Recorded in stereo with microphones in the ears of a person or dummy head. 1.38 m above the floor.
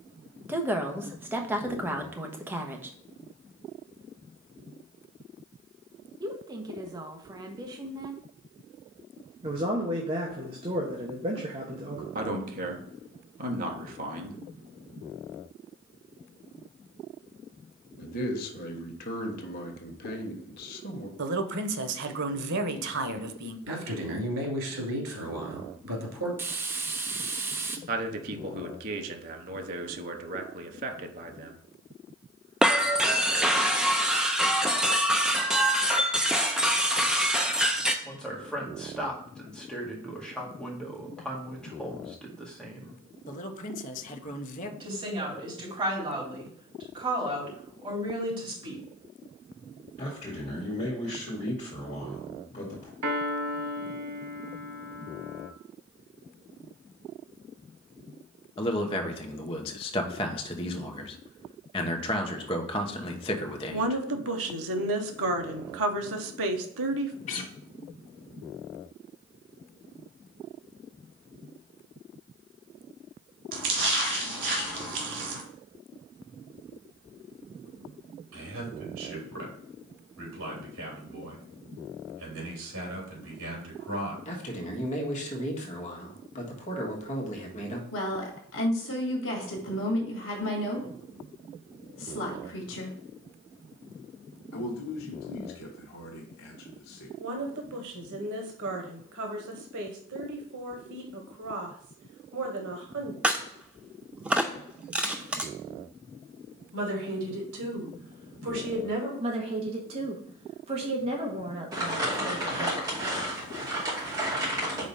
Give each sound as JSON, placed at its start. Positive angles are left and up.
{"t": 0.5, "sound": "a woman speaking", "side_deg": -10, "distance_m": 1.1}
{"t": 6.2, "sound": "a woman speaking", "side_deg": -20, "distance_m": 0.9}
{"t": 9.4, "sound": "a man speaking", "side_deg": -30, "distance_m": 1.0}
{"t": 12.2, "sound": "a man speaking", "side_deg": -50, "distance_m": 1.2}
{"t": 18.0, "sound": "a man speaking", "side_deg": 50, "distance_m": 1.2}
{"t": 21.2, "sound": "a man speaking", "side_deg": -60, "distance_m": 0.7}
{"t": 23.7, "sound": "a man speaking", "side_deg": -85, "distance_m": 2.5}
{"t": 26.4, "sound": "frying", "side_deg": -15, "distance_m": 0.6}
{"t": 27.9, "sound": "a man speaking", "side_deg": -45, "distance_m": 0.8}
{"t": 32.6, "sound": "breaking glass", "side_deg": 0, "distance_m": 0.5}
{"t": 38.0, "sound": "a man speaking", "side_deg": 0, "distance_m": 1.9}
{"t": 43.3, "sound": "a man speaking", "side_deg": 40, "distance_m": 0.8}
{"t": 44.8, "sound": "a woman speaking", "side_deg": -25, "distance_m": 3.5}
{"t": 50.0, "sound": "a man speaking", "side_deg": 35, "distance_m": 2.5}
{"t": 53.0, "sound": "a piano", "side_deg": -60, "distance_m": 0.6}
{"t": 58.6, "sound": "a man speaking", "side_deg": 30, "distance_m": 1.0}
{"t": 63.7, "sound": "a woman speaking", "side_deg": -80, "distance_m": 0.6}
{"t": 67.3, "sound": "a guitar", "side_deg": 45, "distance_m": 0.8}
{"t": 73.5, "sound": "a splash", "side_deg": -65, "distance_m": 1.6}
{"t": 78.3, "sound": "a man speaking", "side_deg": -75, "distance_m": 3.5}
{"t": 84.2, "sound": "a man speaking", "side_deg": 40, "distance_m": 1.6}
{"t": 87.9, "sound": "a woman speaking", "side_deg": 70, "distance_m": 1.5}
{"t": 94.5, "sound": "a man speaking", "side_deg": 70, "distance_m": 0.9}
{"t": 97.2, "sound": "a woman speaking", "side_deg": -55, "distance_m": 0.8}
{"t": 103.2, "sound": "a crack", "side_deg": -5, "distance_m": 0.5}
{"t": 106.7, "sound": "a woman speaking", "side_deg": -70, "distance_m": 2.5}
{"t": 109.2, "sound": "a woman speaking", "side_deg": -35, "distance_m": 1.1}
{"t": 111.7, "sound": "crumpling", "side_deg": -20, "distance_m": 2.5}